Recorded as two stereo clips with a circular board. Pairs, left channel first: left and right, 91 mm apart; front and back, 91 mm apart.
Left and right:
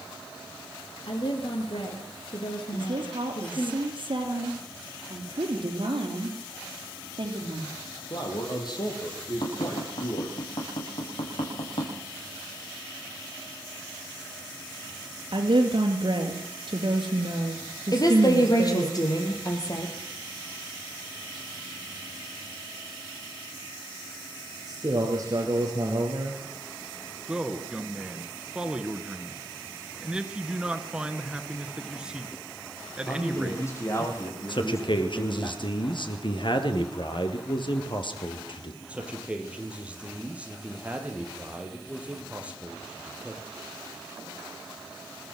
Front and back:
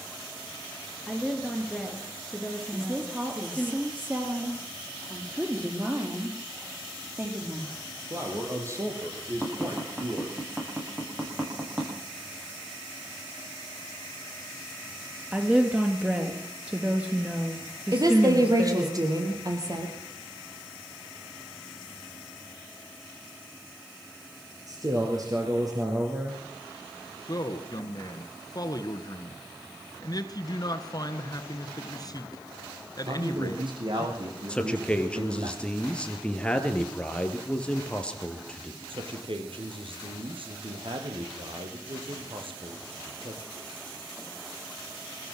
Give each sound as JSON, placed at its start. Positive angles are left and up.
{"t": 1.1, "sound": "a woman speaking", "azimuth_deg": 90, "distance_m": 4.0}
{"t": 2.7, "sound": "a woman speaking", "azimuth_deg": -110, "distance_m": 4.5}
{"t": 8.1, "sound": "a man speaking", "azimuth_deg": 120, "distance_m": 5.5}
{"t": 9.4, "sound": "tapping", "azimuth_deg": 105, "distance_m": 8.5}
{"t": 15.3, "sound": "a woman speaking", "azimuth_deg": -105, "distance_m": 3.5}
{"t": 17.9, "sound": "a woman speaking", "azimuth_deg": 130, "distance_m": 4.0}
{"t": 24.7, "sound": "a man speaking", "azimuth_deg": -135, "distance_m": 3.5}
{"t": 27.3, "sound": "a man speaking", "azimuth_deg": -15, "distance_m": 2.0}
{"t": 33.1, "sound": "a man speaking", "azimuth_deg": 145, "distance_m": 6.5}
{"t": 34.5, "sound": "a man speaking", "azimuth_deg": 75, "distance_m": 3.0}
{"t": 38.9, "sound": "a man speaking", "azimuth_deg": -165, "distance_m": 4.0}